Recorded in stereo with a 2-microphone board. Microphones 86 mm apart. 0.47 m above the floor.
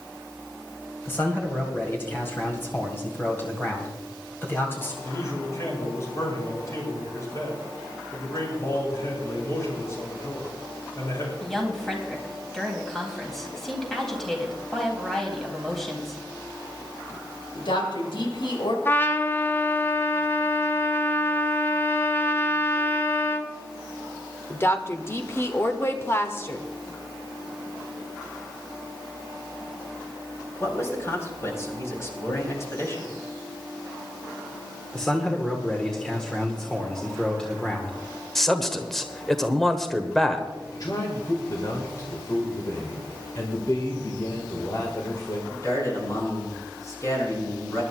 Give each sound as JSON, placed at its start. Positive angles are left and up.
{"t": 1.1, "sound": "a man speaking", "side_deg": 25, "distance_m": 2.0}
{"t": 5.0, "sound": "a man speaking", "side_deg": 40, "distance_m": 5.5}
{"t": 11.4, "sound": "a woman speaking", "side_deg": 5, "distance_m": 3.5}
{"t": 17.6, "sound": "a woman speaking", "side_deg": 75, "distance_m": 4.5}
{"t": 18.9, "sound": "a trumpet", "side_deg": 25, "distance_m": 0.7}
{"t": 24.5, "sound": "a woman speaking", "side_deg": 30, "distance_m": 1.2}
{"t": 30.6, "sound": "a man speaking", "side_deg": 35, "distance_m": 3.5}
{"t": 34.9, "sound": "a man speaking", "side_deg": 10, "distance_m": 1.6}
{"t": 38.4, "sound": "a man speaking", "side_deg": 5, "distance_m": 1.3}
{"t": 40.7, "sound": "a man speaking", "side_deg": 45, "distance_m": 2.0}
{"t": 45.5, "sound": "a man speaking", "side_deg": 40, "distance_m": 5.5}